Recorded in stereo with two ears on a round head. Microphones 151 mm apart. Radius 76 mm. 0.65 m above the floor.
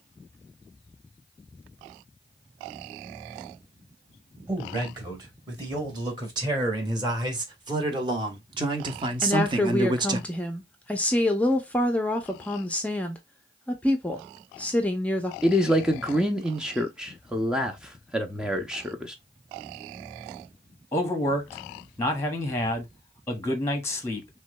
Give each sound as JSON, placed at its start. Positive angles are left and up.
{"t": 4.5, "sound": "a man speaking", "side_deg": -25, "distance_m": 3.0}
{"t": 9.2, "sound": "a woman speaking", "side_deg": 10, "distance_m": 0.7}
{"t": 15.4, "sound": "a man speaking", "side_deg": -5, "distance_m": 0.5}
{"t": 20.9, "sound": "a man speaking", "side_deg": 15, "distance_m": 1.2}